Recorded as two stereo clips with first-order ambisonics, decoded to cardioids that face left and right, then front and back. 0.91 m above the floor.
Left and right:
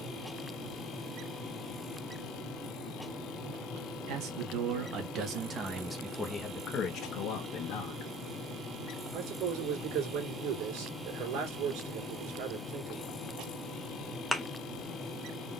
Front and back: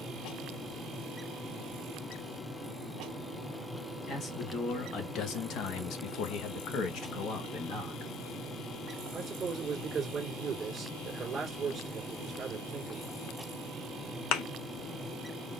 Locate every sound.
4.1 s a man speaking: 65° right, 1.5 m; by 8.1 s 60° left, 1.4 m
9.1 s a man speaking: 115° right, 1.8 m
14.3 s a thud: 10° left, 0.5 m